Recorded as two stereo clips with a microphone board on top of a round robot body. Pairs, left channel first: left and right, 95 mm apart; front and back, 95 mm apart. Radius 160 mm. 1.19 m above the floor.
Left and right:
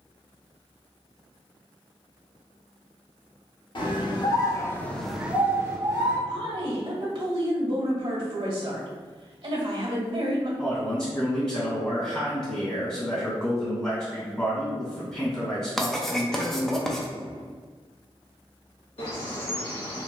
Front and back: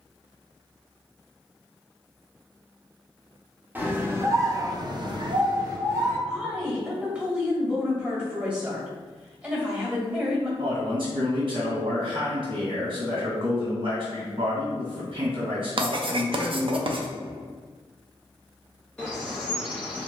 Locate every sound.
3.8 s a scream: 110° left, 1.0 m; by 6.2 s 130° right, 0.9 m
6.3 s a woman speaking: 105° right, 1.7 m
10.6 s a man speaking: 170° left, 1.9 m
15.8 s writing: 175° left, 0.5 m
19.0 s a bird: 80° left, 1.0 m